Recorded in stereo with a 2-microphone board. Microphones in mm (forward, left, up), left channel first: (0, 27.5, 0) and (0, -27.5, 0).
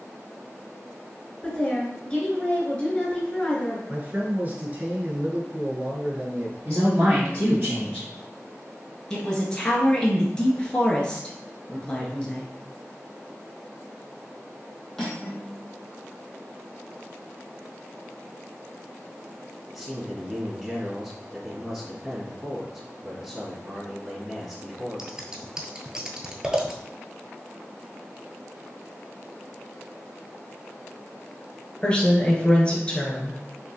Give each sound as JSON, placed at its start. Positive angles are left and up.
{"t": 1.4, "sound": "a woman speaking", "side_deg": 20, "distance_m": 1.6}
{"t": 3.9, "sound": "a man speaking", "side_deg": -30, "distance_m": 1.2}
{"t": 6.7, "sound": "a man speaking", "side_deg": -35, "distance_m": 2.0}
{"t": 9.1, "sound": "a man speaking", "side_deg": 15, "distance_m": 1.2}
{"t": 15.0, "sound": "cutlery clinking", "side_deg": 10, "distance_m": 1.8}
{"t": 19.7, "sound": "a man speaking", "side_deg": -10, "distance_m": 2.0}
{"t": 25.0, "sound": "scissors", "side_deg": -15, "distance_m": 0.6}
{"t": 31.8, "sound": "a woman speaking", "side_deg": 20, "distance_m": 1.3}